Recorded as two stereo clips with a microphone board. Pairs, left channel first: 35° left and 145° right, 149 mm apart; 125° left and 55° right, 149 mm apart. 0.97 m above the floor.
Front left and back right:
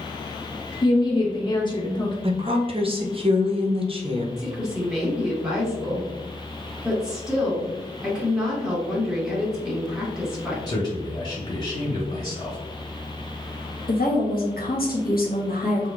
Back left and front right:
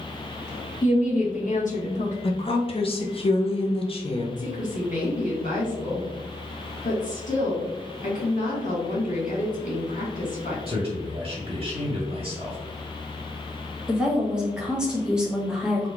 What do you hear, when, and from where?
0.8 s a woman speaking: 90° left, 1.0 m
2.2 s a woman speaking: 170° left, 0.6 m
4.4 s a woman speaking: 130° left, 1.3 m
10.7 s a man speaking: 20° right, 1.2 m
13.9 s a woman speaking: 30° left, 1.0 m